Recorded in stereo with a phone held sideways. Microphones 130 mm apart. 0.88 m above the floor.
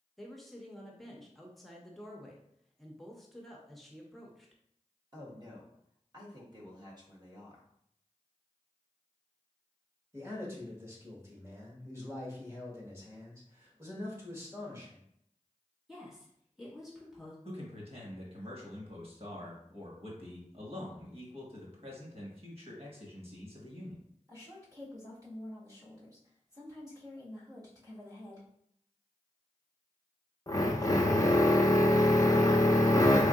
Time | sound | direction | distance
0.2 | a woman speaking | centre (ahead or behind) | 0.7 m
5.1 | a man speaking | 30° right (ahead or behind) | 1.1 m
10.1 | a man speaking | 20° right (ahead or behind) | 1.3 m
15.9 | a woman speaking | 5° right (ahead or behind) | 1.3 m
17.4 | a man speaking | 50° right (ahead or behind) | 1.3 m
24.3 | a woman speaking | 25° right (ahead or behind) | 1.5 m
30.5 | a drill | 30° left (ahead or behind) | 0.6 m